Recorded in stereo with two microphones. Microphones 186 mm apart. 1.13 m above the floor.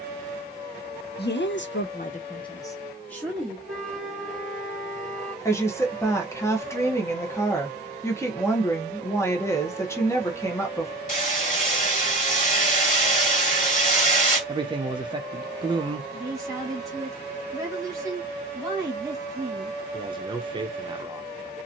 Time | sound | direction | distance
1.2 | a woman speaking | 60° left (ahead or behind) | 0.6 m
3.7 | a flute | centre (ahead or behind) | 1.3 m
5.5 | a woman speaking | 15° left (ahead or behind) | 1.0 m
11.1 | hammering | 40° left (ahead or behind) | 1.4 m
14.5 | a man speaking | 25° right (ahead or behind) | 0.6 m
16.1 | a woman speaking | 20° right (ahead or behind) | 1.3 m
19.9 | a man speaking | 25° right (ahead or behind) | 0.7 m